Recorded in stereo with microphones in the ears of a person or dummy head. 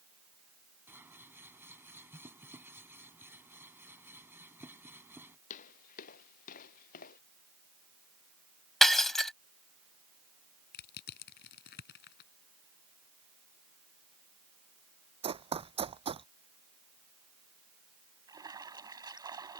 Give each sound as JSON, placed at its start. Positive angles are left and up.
{"t": 0.9, "sound": "scissors", "side_deg": -5}
{"t": 5.5, "sound": "footsteps", "side_deg": 40}
{"t": 8.8, "sound": "breaking glass", "side_deg": 5}
{"t": 10.7, "sound": "crushing", "side_deg": 55}
{"t": 15.2, "sound": "running footsteps", "side_deg": -20}
{"t": 18.3, "sound": "a splash", "side_deg": -15}